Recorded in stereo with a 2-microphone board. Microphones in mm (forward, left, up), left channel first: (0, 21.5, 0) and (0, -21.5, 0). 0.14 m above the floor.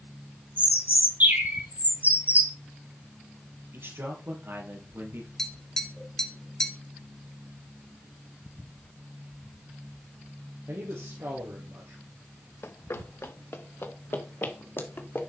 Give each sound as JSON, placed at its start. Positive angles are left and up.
{"t": 0.6, "sound": "a bird", "side_deg": -40, "distance_m": 5.5}
{"t": 3.7, "sound": "a man speaking", "side_deg": -60, "distance_m": 4.0}
{"t": 5.4, "sound": "tapping", "side_deg": 15, "distance_m": 2.0}
{"t": 10.7, "sound": "a man speaking", "side_deg": -60, "distance_m": 3.0}
{"t": 12.6, "sound": "running footsteps", "side_deg": 70, "distance_m": 0.8}